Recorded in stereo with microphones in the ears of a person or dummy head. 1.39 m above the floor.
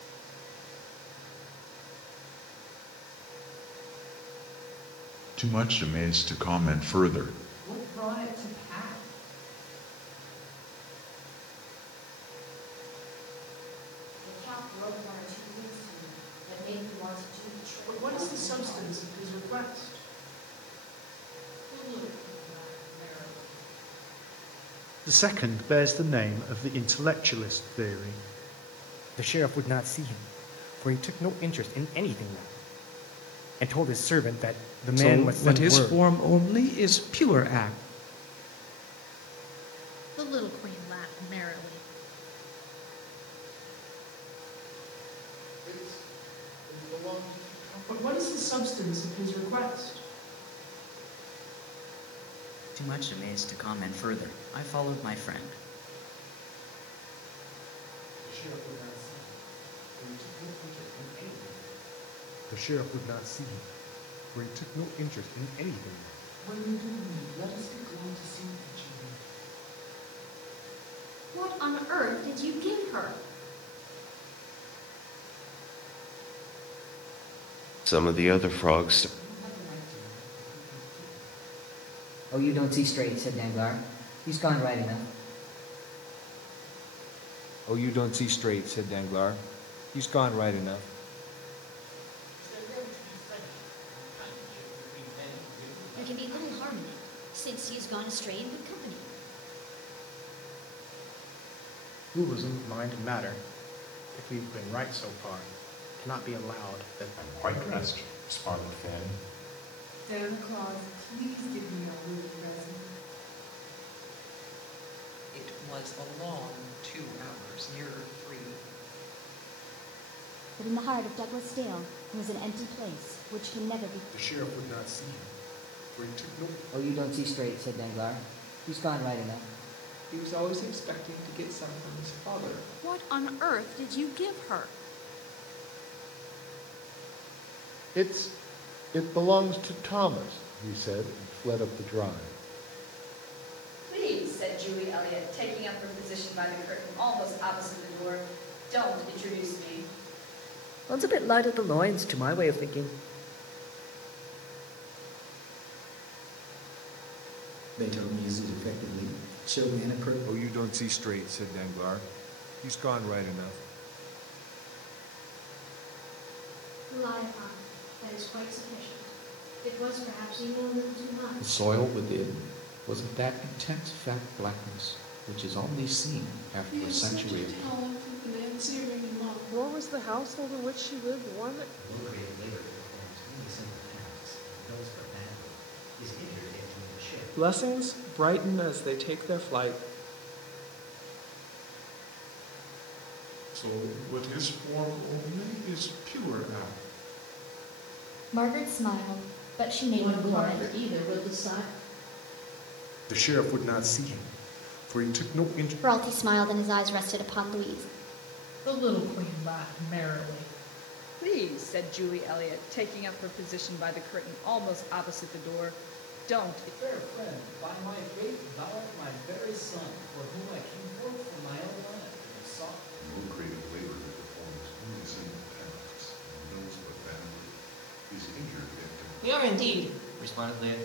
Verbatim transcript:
Too much amazed to comment further. What brought it to pass? The cat broke one or two things to me that made me want to do the trick. What is the substance of his request? The second bears the name of the intellectualist theory. The sheriff would not see him, for he took no interest in anything now, and told his servant that the man so must send that his word. Form only is pure act. The little queen laughed merrily. It's, it but what is the substance of his request? Too much amazed to comment further, I followed my friend. The sheriff would not see him, for he took no interest in anything. When we do meet, let us be glad to see each other. What on earth did you give her? Some of the other frogs. Oh, you don't see straight, said Dangar. He's gone right enough. Oh, you don't see straight, said Dangar. He's gone right enough. There can be little harm in it, since he has gone astray in good company. Dualism, mind and matter, if we've been right so far, cannot be allowed. That quite dressed, responded Fanny. Santa Claus, please give me a little present. It was a long two hours nearer three. But in the heart of Douglas Dale was an empty place which can never be. The sheriff would not see him, for he took no. Oh, you don't see straight, said Dangar. He's gone right enough. He was always expecting to get some from his father. What on earth did you give her? It's. It belongs to Thomas, he said, and fled up the drive. Please, said Julie Elliott, taking up her position by the curtain almost opposite the door. Don't introduce me. One's a bit light at the loins, to my way of thinking. They told me uses effectively. Showed me Anna Kirk. Oh, you don't see straight, said Dangar. He's gone right enough. Rely upon. That is quite sufficient. It was perhaps even a little too much. The soil within was of that intense fat blackness which is only seen after he a century of time. Nor was the household in which she lived one that blessings brighten as they take their flight. So what his form only is pure act. Margaret smiled, but she made no comment. Either will decide. The sheriff would not see him, for he took no interest. Ralphie smiled and his eyes rested upon Louise. The little queen laughed merrily. Please, said Julie Elliott, taking up her position by the curtain almost opposite the door. Don't. Fair friend, by my faith, thou art my very son, for whom I came forth from my own land, and sought. No creative labor that performs only simple tasks, and knows what vanity is injured victim. We are indeed, responded Leah.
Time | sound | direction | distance
5.4 | a man speaking | 5° right (ahead or behind) | 0.7 m
7.6 | a woman speaking | centre (ahead or behind) | 3.5 m
14.2 | a woman speaking | 80° right | 5 m
17.9 | a woman speaking | 85° right | 5 m
21.7 | a woman speaking | 50° right (ahead or behind) | 3.5 m
25.1 | a man speaking | 10° right (ahead or behind) | 0.6 m
29.2 | a man speaking | 35° left (ahead or behind) | 0.5 m
35.0 | a man speaking | 45° left (ahead or behind) | 0.5 m
40.2 | a woman speaking | 60° left (ahead or behind) | 0.8 m
45.6 | a man speaking | 35° right (ahead or behind) | 6.5 m
47.9 | a woman speaking | 60° right (ahead or behind) | 5 m
52.8 | a man speaking | 60° left (ahead or behind) | 0.9 m
58.2 | a man speaking | 25° right (ahead or behind) | 5.5 m
62.5 | a man speaking | 75° left (ahead or behind) | 0.6 m
66.4 | a woman speaking | 20° right (ahead or behind) | 3.5 m
71.3 | a woman speaking | 80° right | 3.5 m
77.9 | a man speaking | 10° left (ahead or behind) | 0.5 m
79.2 | a man speaking | 75° right (ahead or behind) | 4.5 m
82.3 | a man speaking | 10° left (ahead or behind) | 1.4 m
87.7 | a man speaking | 35° left (ahead or behind) | 0.6 m
92.4 | a man speaking | 55° right (ahead or behind) | 7 m
96.0 | a woman speaking | 70° right (ahead or behind) | 1.8 m
102.1 | a man speaking | 10° left (ahead or behind) | 1.1 m
107.2 | a man speaking | 15° left (ahead or behind) | 1.9 m
110.1 | a woman speaking | 60° right (ahead or behind) | 3 m
115.3 | a woman speaking | centre (ahead or behind) | 2.5 m
120.6 | a woman speaking | 25° right (ahead or behind) | 0.6 m
124.1 | a man speaking | 65° left (ahead or behind) | 1.7 m
126.7 | a man speaking | 25° right (ahead or behind) | 0.7 m
130.1 | a woman speaking | 35° right (ahead or behind) | 3 m
132.8 | a woman speaking | 50° left (ahead or behind) | 0.6 m
137.9 | a man speaking | 5° right (ahead or behind) | 0.7 m
143.9 | a woman speaking | 60° right (ahead or behind) | 7 m
150.9 | a man speaking | 15° left (ahead or behind) | 0.7 m
157.8 | a man speaking | 75° right (ahead or behind) | 1.6 m
160.2 | a man speaking | 55° right (ahead or behind) | 0.6 m
166.9 | a woman speaking | 65° right (ahead or behind) | 2.5 m
171.4 | a man speaking | 30° right (ahead or behind) | 1.0 m
176.7 | a woman speaking | 75° right (ahead or behind) | 3 m
179.5 | a woman speaking | 15° right (ahead or behind) | 0.7 m
181.8 | a man speaking | 70° right (ahead or behind) | 2.5 m
187.4 | a woman speaking | 30° right (ahead or behind) | 0.8 m
193.6 | a man speaking | 75° right (ahead or behind) | 2 m
198.3 | a woman speaking | 30° left (ahead or behind) | 1.7 m
199.9 | a woman speaking | 35° right (ahead or behind) | 1.6 m
203.1 | a man speaking | 65° left (ahead or behind) | 1.1 m
205.8 | a woman speaking | 25° right (ahead or behind) | 1.0 m
208.7 | a woman speaking | 35° left (ahead or behind) | 1.6 m
211.2 | a woman speaking | 65° left (ahead or behind) | 0.5 m
216.8 | a man speaking | 45° right (ahead or behind) | 4.5 m
223.0 | a man speaking | 45° right (ahead or behind) | 2.5 m
229.2 | a man speaking | 75° right (ahead or behind) | 2 m